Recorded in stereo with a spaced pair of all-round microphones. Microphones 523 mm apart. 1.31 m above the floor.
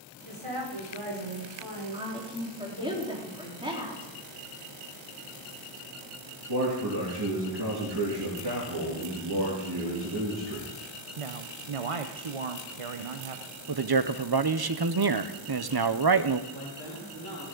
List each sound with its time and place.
0.2 s a woman speaking: 60° right (ahead or behind), 5.5 m
1.9 s a woman speaking: 10° right (ahead or behind), 3.5 m
6.5 s a man speaking: 50° right (ahead or behind), 3 m
11.2 s a woman speaking: 80° right, 0.7 m
13.7 s a man speaking: 45° right (ahead or behind), 0.6 m
16.5 s a man speaking: 55° right (ahead or behind), 5 m